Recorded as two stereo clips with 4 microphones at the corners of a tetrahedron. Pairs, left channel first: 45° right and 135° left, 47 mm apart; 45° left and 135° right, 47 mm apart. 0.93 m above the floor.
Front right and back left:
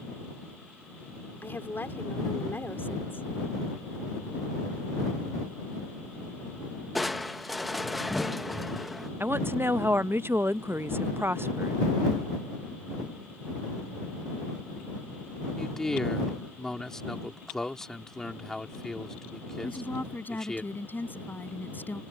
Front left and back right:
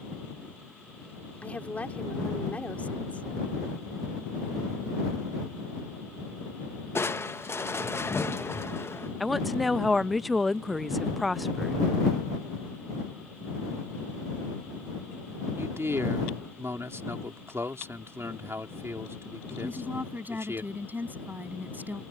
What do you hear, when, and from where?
1.4 s a woman speaking: 10° right
7.0 s crushing: 50° left
9.2 s a woman speaking: 135° left
15.6 s a man speaking: 120° right
19.6 s a woman speaking: 85° right